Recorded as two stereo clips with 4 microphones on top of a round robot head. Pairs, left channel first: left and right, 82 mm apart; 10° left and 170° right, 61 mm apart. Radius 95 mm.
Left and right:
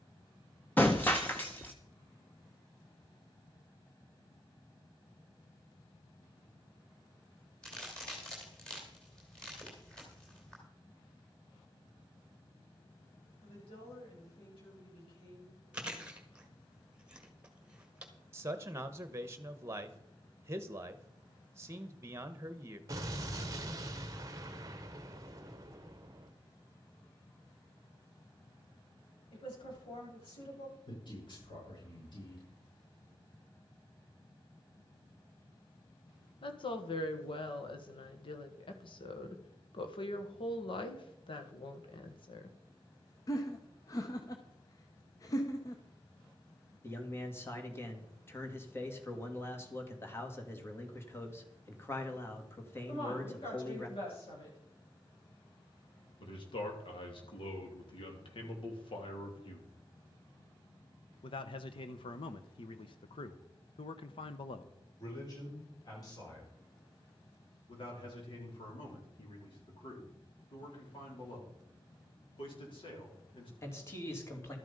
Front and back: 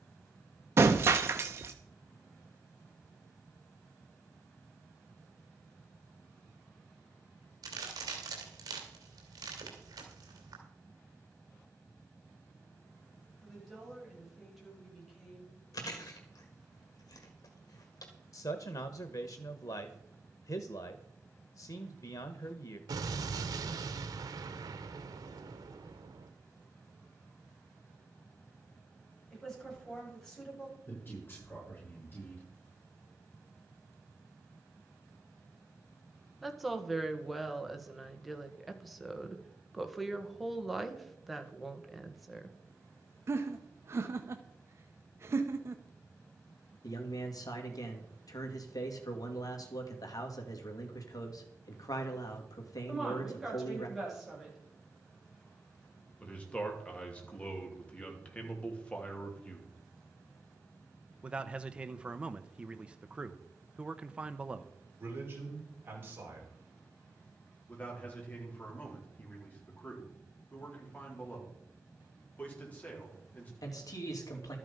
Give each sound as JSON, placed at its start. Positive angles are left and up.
{"t": 0.8, "sound": "breaking glass", "azimuth_deg": 165, "distance_m": 0.5}
{"t": 7.6, "sound": "a crack", "azimuth_deg": 170, "distance_m": 3.0}
{"t": 13.4, "sound": "a woman speaking", "azimuth_deg": 100, "distance_m": 8.0}
{"t": 15.7, "sound": "chewing", "azimuth_deg": -15, "distance_m": 1.8}
{"t": 18.3, "sound": "a man speaking", "azimuth_deg": -30, "distance_m": 1.1}
{"t": 22.9, "sound": "an explosion", "azimuth_deg": -145, "distance_m": 0.8}
{"t": 29.3, "sound": "a woman speaking", "azimuth_deg": 90, "distance_m": 9.0}
{"t": 30.9, "sound": "a man speaking", "azimuth_deg": 60, "distance_m": 7.5}
{"t": 36.4, "sound": "a woman speaking", "azimuth_deg": 100, "distance_m": 1.6}
{"t": 43.3, "sound": "laughter", "azimuth_deg": 140, "distance_m": 0.8}
{"t": 46.8, "sound": "a man speaking", "azimuth_deg": 30, "distance_m": 2.0}
{"t": 52.9, "sound": "a woman speaking", "azimuth_deg": 105, "distance_m": 8.5}
{"t": 56.2, "sound": "a man speaking", "azimuth_deg": 80, "distance_m": 3.0}
{"t": 61.2, "sound": "a man speaking", "azimuth_deg": 115, "distance_m": 0.9}
{"t": 65.0, "sound": "a man speaking", "azimuth_deg": 135, "distance_m": 5.0}
{"t": 67.7, "sound": "a man speaking", "azimuth_deg": 75, "distance_m": 4.5}
{"t": 73.6, "sound": "a man speaking", "azimuth_deg": 30, "distance_m": 3.0}